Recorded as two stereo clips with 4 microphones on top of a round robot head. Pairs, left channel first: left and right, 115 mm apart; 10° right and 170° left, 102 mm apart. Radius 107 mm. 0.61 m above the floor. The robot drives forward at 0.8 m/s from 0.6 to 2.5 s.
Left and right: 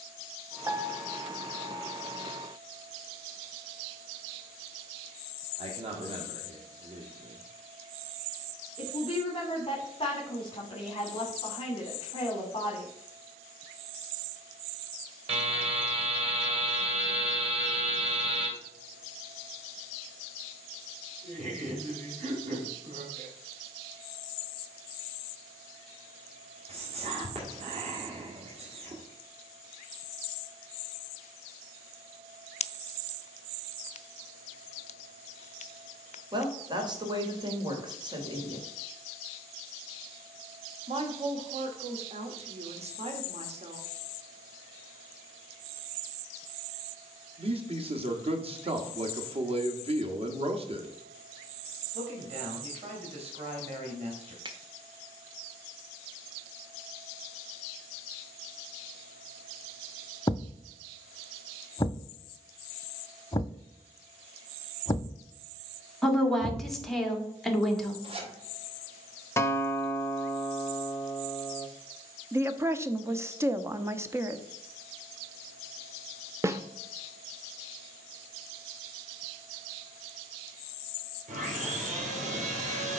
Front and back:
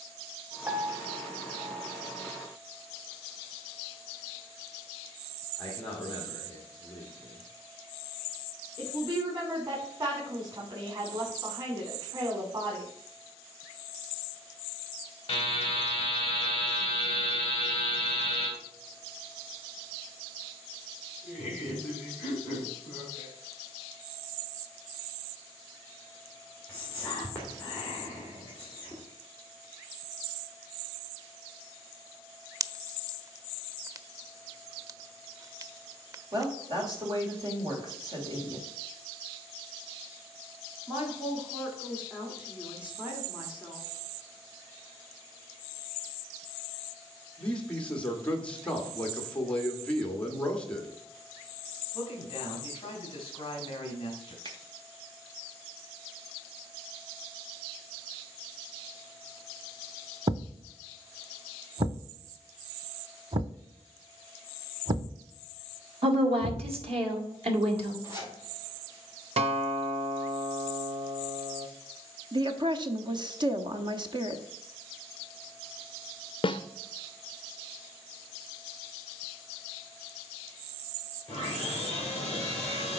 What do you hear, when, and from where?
0.7 s a piano: 135° right, 0.7 m; by 2.1 s 170° right, 1.6 m
5.6 s a man speaking: 85° right, 1.8 m
8.8 s a woman speaking: 135° left, 2.5 m
15.3 s a buzzer: 55° right, 2.5 m
21.2 s laughter: 80° right, 4 m
26.7 s whispering: 80° right, 2 m
32.6 s a pop: 115° left, 0.5 m
36.3 s a woman speaking: 140° right, 2.5 m
40.9 s a woman speaking: 105° right, 2 m
47.4 s a man speaking: 85° right, 1.6 m
51.9 s a man speaking: 55° right, 3 m
54.5 s a finger snap: 135° right, 1.5 m
60.3 s a thud: 140° left, 0.6 m
66.0 s a woman speaking: 175° left, 2.5 m
68.0 s a zipper: 120° right, 2.5 m
69.4 s a guitar: 155° left, 0.7 m
72.3 s a woman speaking: 155° right, 0.9 m
76.4 s a snare drum: 30° right, 0.5 m
81.3 s sawing: 80° right, 4.5 m